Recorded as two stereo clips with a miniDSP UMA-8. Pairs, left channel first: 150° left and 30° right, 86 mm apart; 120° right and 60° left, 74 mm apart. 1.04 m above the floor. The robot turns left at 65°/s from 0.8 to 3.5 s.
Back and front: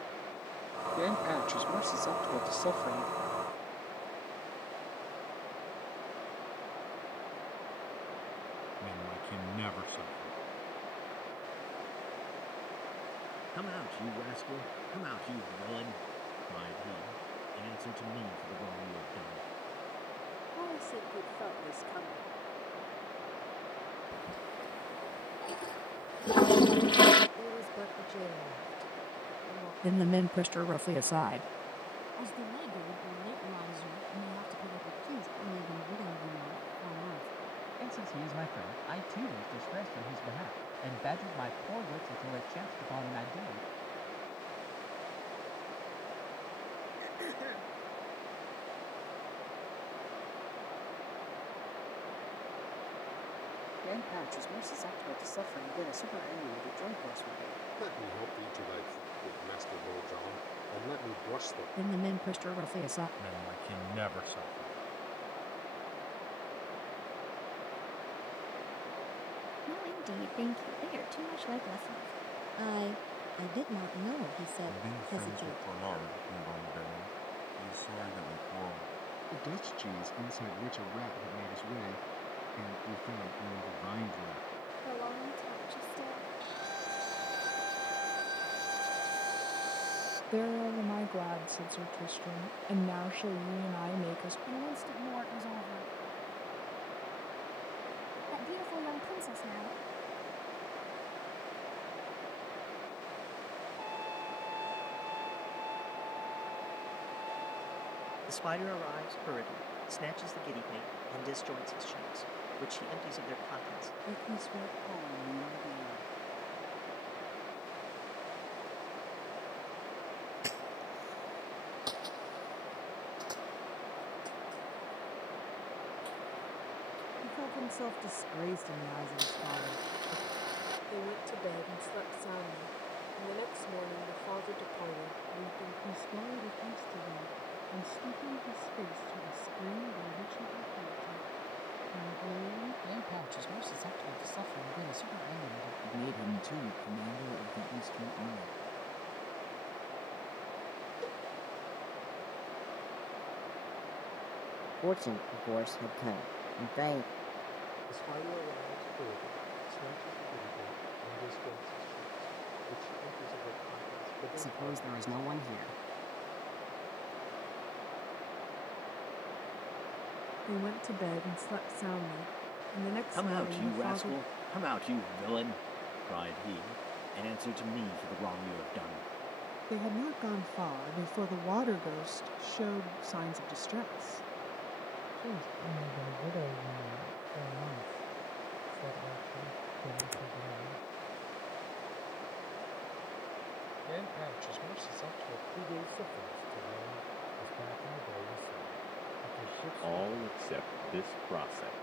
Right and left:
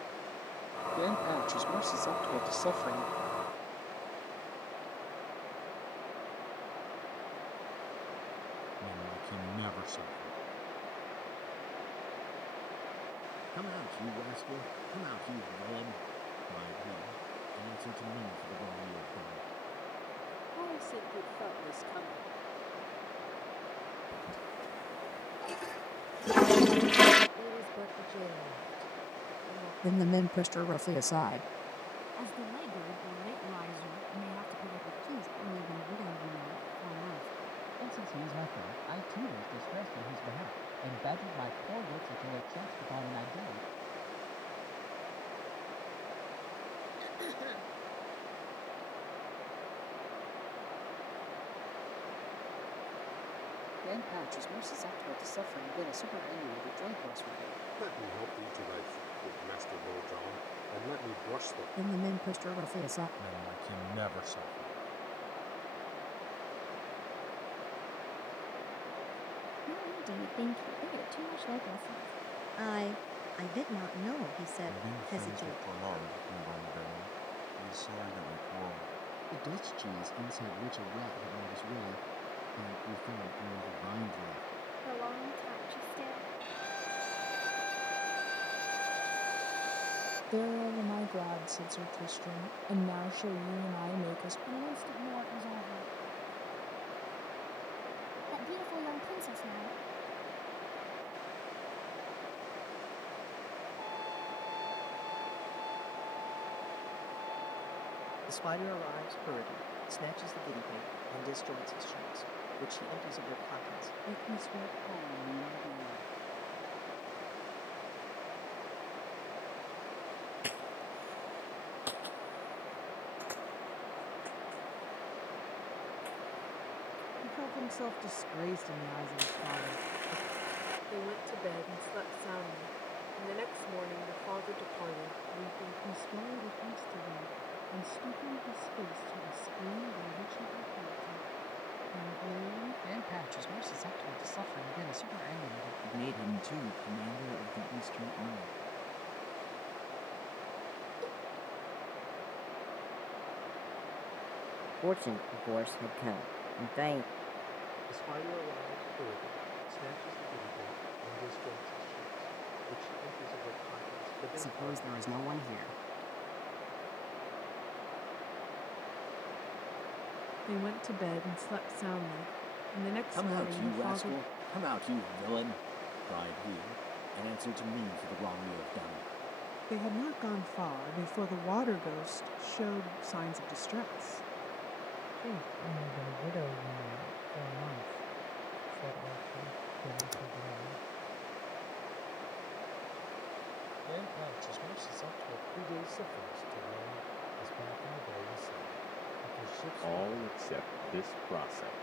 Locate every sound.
1.0 s a man speaking: 100° right; by 3.1 s 125° left
8.8 s a man speaking: 80° left
13.5 s a man speaking: 70° left
20.5 s a woman speaking: 150° right
24.1 s a toilet flushing: 155° left
27.4 s a woman speaking: 60° left
29.8 s a woman speaking: 95° right
32.2 s a woman speaking: 10° right
35.0 s a woman speaking: 20° left
37.8 s a man speaking: 65° left
47.0 s throat clearing: 25° left
53.8 s a man speaking: 95° left
57.8 s a man speaking: 110° left
61.8 s a woman speaking: 45° left
63.2 s a man speaking: 40° left
69.7 s a woman speaking: 115° right
72.6 s a woman speaking: 20° right
74.7 s a man speaking: 85° left
79.3 s a man speaking: 70° left
84.8 s a woman speaking: 130° left
86.4 s a violin: 50° right
90.3 s a woman speaking: 40° left
94.5 s a woman speaking: 55° left
98.3 s a woman speaking: 25° left
103.8 s a trumpet: 35° left
108.3 s a man speaking: 125° right
114.1 s a woman speaking: 125° right
120.4 s footsteps: 10° left; by 127.1 s 5° right
127.2 s a woman speaking: 175° left
129.2 s a blender: straight ahead
130.9 s a woman speaking: 130° left
135.8 s a woman speaking: 45° left
142.8 s a man speaking: 20° right
145.8 s a man speaking: 160° left
151.0 s a cowbell: 50° left
154.8 s a man speaking: 120° left
157.9 s a man speaking: 140° left
164.3 s a man speaking: 15° left
170.5 s a woman speaking: 165° left
173.1 s a man speaking: 45° left
179.7 s a woman speaking: 75° right
185.2 s a woman speaking: 55° right
190.0 s a finger snap: 30° left
193.9 s a man speaking: 45° left
195.6 s a man speaking: 100° right
199.8 s a man speaking: 95° right